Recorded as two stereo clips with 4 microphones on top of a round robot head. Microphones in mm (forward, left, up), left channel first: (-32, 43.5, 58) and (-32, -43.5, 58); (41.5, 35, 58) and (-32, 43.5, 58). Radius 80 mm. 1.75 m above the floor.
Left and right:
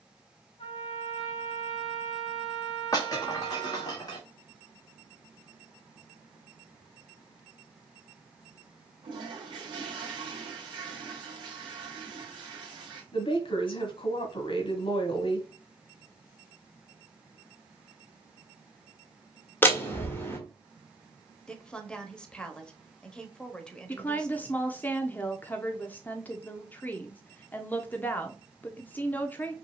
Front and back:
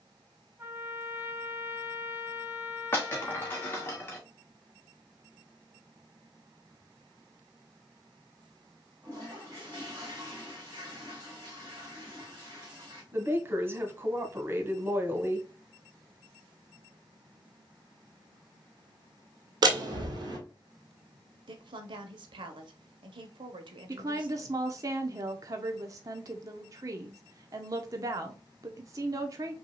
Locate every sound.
0.6 s a trumpet: 115° left, 1.2 m
2.9 s breaking glass: 35° left, 1.3 m
9.0 s a toilet flushing: 125° right, 2.0 m
13.1 s a woman speaking: 115° left, 1.6 m
19.6 s a door slam: 155° left, 1.3 m
21.5 s a woman speaking: 170° left, 1.1 m
23.9 s a woman speaking: 155° left, 0.6 m